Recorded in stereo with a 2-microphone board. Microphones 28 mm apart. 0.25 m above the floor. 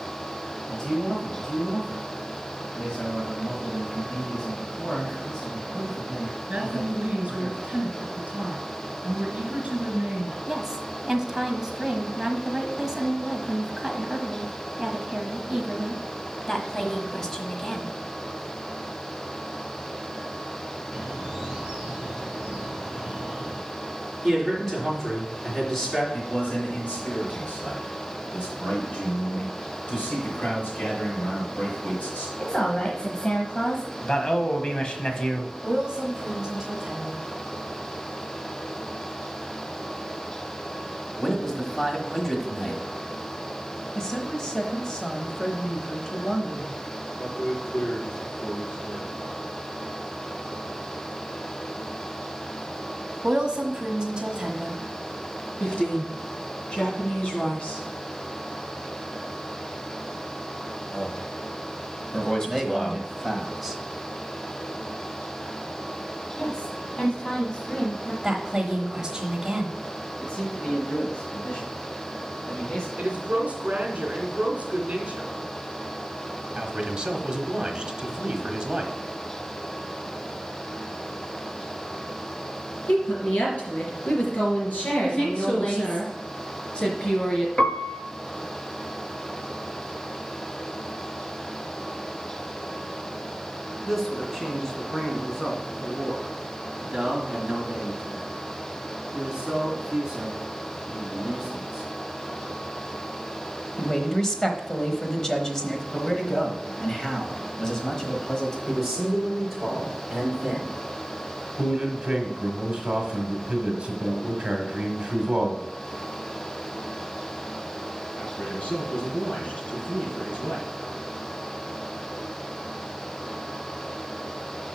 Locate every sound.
0.7 s a man speaking: 25° left (ahead or behind), 1.6 m
6.5 s a woman speaking: 55° right (ahead or behind), 3 m
10.5 s a woman speaking: 15° right (ahead or behind), 1.4 m
16.5 s a woman speaking: 25° left (ahead or behind), 1.3 m
20.9 s a bird: 15° right (ahead or behind), 2 m
24.2 s a man speaking: 15° left (ahead or behind), 4 m
26.1 s a man speaking: 65° left (ahead or behind), 4.5 m
32.4 s a woman speaking: 30° left (ahead or behind), 1.2 m
34.0 s a man speaking: 35° left (ahead or behind), 1.2 m
35.6 s a woman speaking: 30° right (ahead or behind), 1.3 m
41.2 s a man speaking: 20° left (ahead or behind), 1.4 m
44.0 s a woman speaking: 20° left (ahead or behind), 1.3 m
47.2 s a man speaking: 65° left (ahead or behind), 4 m
53.2 s a woman speaking: 30° right (ahead or behind), 1.4 m
55.6 s a woman speaking: 45° left (ahead or behind), 3 m
60.9 s a man speaking: 25° left (ahead or behind), 1.3 m
62.5 s a man speaking: 5° right (ahead or behind), 1.0 m
66.4 s a woman speaking: 30° left (ahead or behind), 1.5 m
68.2 s a woman speaking: 20° right (ahead or behind), 1.1 m
70.2 s a man speaking: 40° left (ahead or behind), 1.9 m
73.0 s a woman speaking: 55° right (ahead or behind), 3 m
76.5 s a man speaking: 35° right (ahead or behind), 1.1 m
82.9 s a woman speaking: 65° left (ahead or behind), 3.5 m
85.0 s a woman speaking: 30° left (ahead or behind), 3.5 m
87.6 s a piano: 45° left (ahead or behind), 1.0 m
93.8 s a man speaking: 10° left (ahead or behind), 2 m
96.8 s a man speaking: 20° right (ahead or behind), 3 m
103.8 s a woman speaking: 20° left (ahead or behind), 0.9 m
105.9 s a man speaking: 25° left (ahead or behind), 1.4 m
108.7 s a man speaking: centre (ahead or behind), 3.5 m
111.6 s a man speaking: 40° right (ahead or behind), 1.6 m
118.2 s a man speaking: 50° left (ahead or behind), 3 m